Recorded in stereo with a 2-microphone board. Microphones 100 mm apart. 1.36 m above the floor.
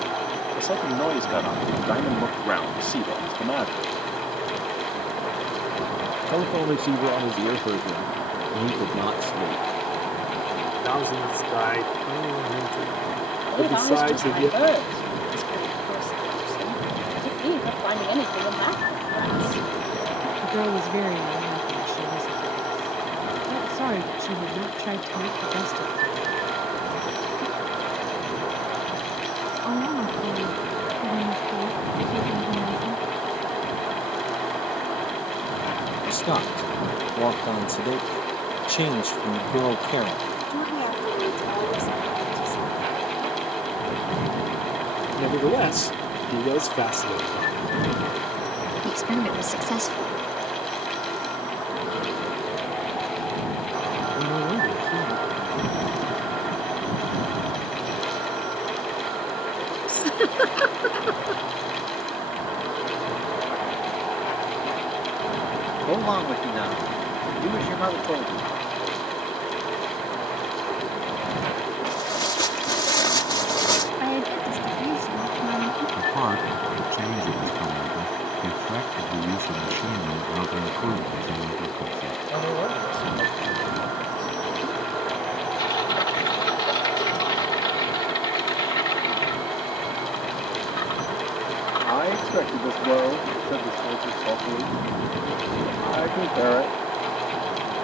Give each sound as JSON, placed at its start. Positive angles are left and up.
{"t": 0.6, "sound": "a man speaking", "side_deg": 15}
{"t": 6.3, "sound": "a man speaking", "side_deg": -65}
{"t": 10.8, "sound": "a man speaking", "side_deg": 20}
{"t": 13.5, "sound": "a woman speaking", "side_deg": 50}
{"t": 20.4, "sound": "a woman speaking", "side_deg": -30}
{"t": 29.6, "sound": "a woman speaking", "side_deg": -30}
{"t": 36.1, "sound": "a man speaking", "side_deg": 65}
{"t": 40.5, "sound": "a woman speaking", "side_deg": 75}
{"t": 45.2, "sound": "a man speaking", "side_deg": 85}
{"t": 48.8, "sound": "a woman speaking", "side_deg": 0}
{"t": 54.2, "sound": "a man speaking", "side_deg": 70}
{"t": 59.9, "sound": "a giggle", "side_deg": 15}
{"t": 65.9, "sound": "a man speaking", "side_deg": 10}
{"t": 71.9, "sound": "tearing paper", "side_deg": 45}
{"t": 74.0, "sound": "a woman speaking", "side_deg": -25}
{"t": 76.0, "sound": "a man speaking", "side_deg": -25}
{"t": 82.3, "sound": "a man speaking", "side_deg": 55}
{"t": 85.6, "sound": "typing on a keyboard", "side_deg": 45}
{"t": 91.9, "sound": "a man speaking", "side_deg": 50}